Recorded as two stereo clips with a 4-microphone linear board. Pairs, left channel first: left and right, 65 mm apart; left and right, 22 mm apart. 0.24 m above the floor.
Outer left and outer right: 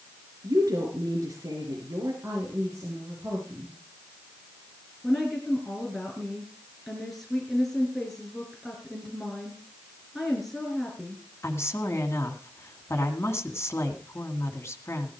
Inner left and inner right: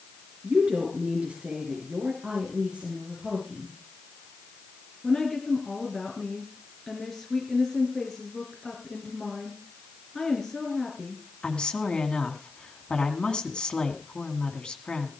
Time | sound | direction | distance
0.4 | a woman speaking | 65° right (ahead or behind) | 4 m
2.2 | a woman speaking | 40° right (ahead or behind) | 7 m
5.0 | a woman speaking | centre (ahead or behind) | 3.5 m
11.4 | a woman speaking | 45° left (ahead or behind) | 2.5 m